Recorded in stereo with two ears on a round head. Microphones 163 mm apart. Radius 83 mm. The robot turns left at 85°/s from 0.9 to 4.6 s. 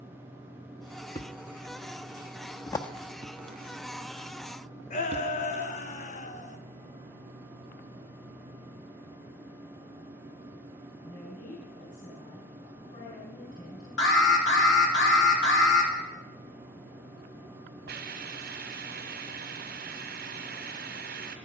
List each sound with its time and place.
1.1 s a thud: 20° left (ahead or behind), 0.8 m; by 5.3 s 35° right (ahead or behind), 0.8 m
4.9 s a shout: 40° left (ahead or behind), 1.5 m
11.0 s a woman speaking: 45° left (ahead or behind), 4 m
14.0 s an alarm: 60° left (ahead or behind), 3.5 m
17.9 s a hiss: 55° right (ahead or behind), 2 m